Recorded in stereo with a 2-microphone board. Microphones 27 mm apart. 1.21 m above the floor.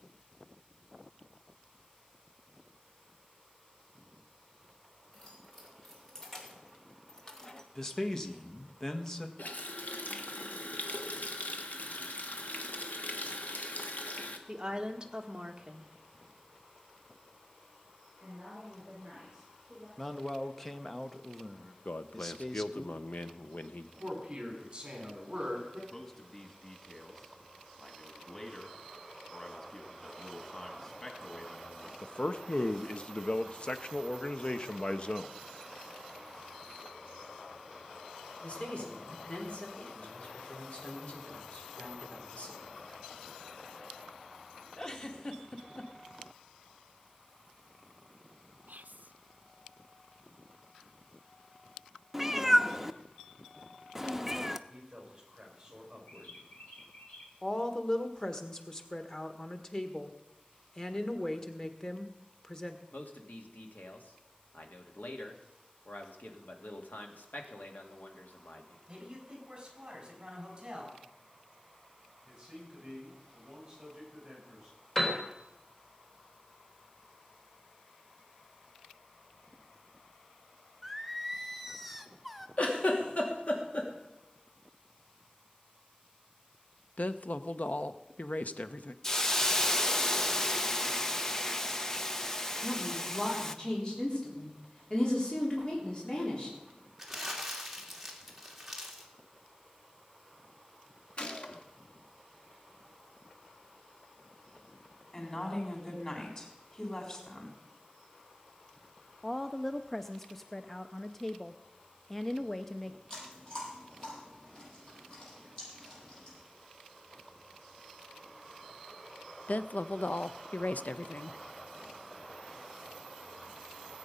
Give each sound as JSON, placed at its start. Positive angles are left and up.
{"t": 5.1, "sound": "keys jangling", "side_deg": 15, "distance_m": 4.5}
{"t": 7.8, "sound": "a man speaking", "side_deg": 20, "distance_m": 1.5}
{"t": 9.4, "sound": "a running tap", "side_deg": 65, "distance_m": 1.3}
{"t": 14.5, "sound": "a woman speaking", "side_deg": -20, "distance_m": 1.5}
{"t": 18.2, "sound": "a woman speaking", "side_deg": -35, "distance_m": 5.5}
{"t": 20.0, "sound": "a man speaking", "side_deg": 15, "distance_m": 1.0}
{"t": 21.9, "sound": "a man speaking", "side_deg": 70, "distance_m": 0.7}
{"t": 24.0, "sound": "a man speaking", "side_deg": -30, "distance_m": 4.5}
{"t": 25.9, "sound": "a man speaking", "side_deg": 20, "distance_m": 2.5}
{"t": 32.0, "sound": "a man speaking", "side_deg": 40, "distance_m": 0.7}
{"t": 38.4, "sound": "a man speaking", "side_deg": 45, "distance_m": 3.5}
{"t": 44.8, "sound": "a giggle", "side_deg": 25, "distance_m": 1.1}
{"t": 48.7, "sound": "whispering", "side_deg": -75, "distance_m": 0.6}
{"t": 52.1, "sound": "a cat meowing", "side_deg": -15, "distance_m": 0.6}
{"t": 54.7, "sound": "a man speaking", "side_deg": -15, "distance_m": 6.0}
{"t": 56.1, "sound": "a bird", "side_deg": 80, "distance_m": 3.5}
{"t": 57.4, "sound": "a woman speaking", "side_deg": 25, "distance_m": 1.4}
{"t": 62.9, "sound": "a man speaking", "side_deg": 85, "distance_m": 2.0}
{"t": 68.9, "sound": "a man speaking", "side_deg": -25, "distance_m": 5.5}
{"t": 72.2, "sound": "a man speaking", "side_deg": -15, "distance_m": 9.5}
{"t": 75.0, "sound": "a piano", "side_deg": 10, "distance_m": 3.5}
{"t": 80.8, "sound": "singing", "side_deg": 5, "distance_m": 0.8}
{"t": 82.6, "sound": "a giggle", "side_deg": 55, "distance_m": 2.5}
{"t": 87.0, "sound": "a woman speaking", "side_deg": 60, "distance_m": 0.7}
{"t": 89.0, "sound": "a hiss", "side_deg": 20, "distance_m": 0.7}
{"t": 92.5, "sound": "a woman speaking", "side_deg": 30, "distance_m": 3.5}
{"t": 97.0, "sound": "crumpling", "side_deg": -5, "distance_m": 2.5}
{"t": 101.2, "sound": "a gunshot", "side_deg": 40, "distance_m": 1.3}
{"t": 105.1, "sound": "a woman speaking", "side_deg": 25, "distance_m": 3.5}
{"t": 109.2, "sound": "a woman speaking", "side_deg": 15, "distance_m": 0.6}
{"t": 113.1, "sound": "chewing", "side_deg": 20, "distance_m": 9.0}
{"t": 119.5, "sound": "a woman speaking", "side_deg": 65, "distance_m": 0.6}